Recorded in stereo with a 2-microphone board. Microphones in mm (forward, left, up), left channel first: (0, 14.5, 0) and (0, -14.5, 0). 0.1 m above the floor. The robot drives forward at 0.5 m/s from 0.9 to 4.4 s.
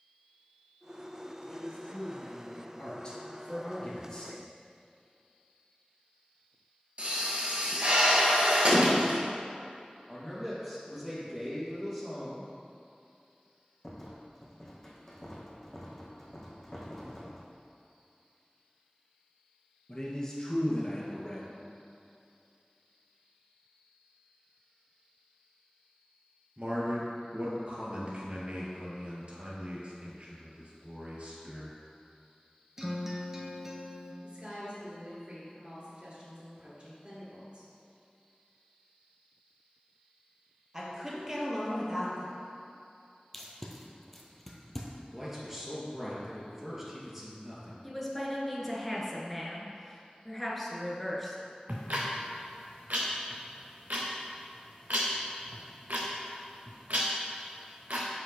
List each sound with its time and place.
1.4 s a man speaking: 40° left (ahead or behind), 1.8 m; by 2.7 s 35° left (ahead or behind), 2 m
2.8 s a man speaking: 30° left (ahead or behind), 1.8 m; by 4.5 s 25° left (ahead or behind), 2 m
7.0 s a pop: 45° right (ahead or behind), 1.5 m
10.1 s a man speaking: 10° right (ahead or behind), 2.5 m
13.8 s a rattle: 15° left (ahead or behind), 1.5 m
19.9 s a man speaking: 25° left (ahead or behind), 1.6 m
26.6 s a man speaking: 45° right (ahead or behind), 1.8 m
32.8 s a guitar: 15° right (ahead or behind), 1.1 m
34.2 s a woman speaking: 40° right (ahead or behind), 2 m
40.7 s a woman speaking: 20° right (ahead or behind), 2.0 m
43.3 s tape being pulled: 5° left (ahead or behind), 1.1 m
45.1 s a man speaking: 15° right (ahead or behind), 1.7 m
47.8 s a woman speaking: centre (ahead or behind), 1.2 m
51.7 s ticking: 70° right (ahead or behind), 1.5 m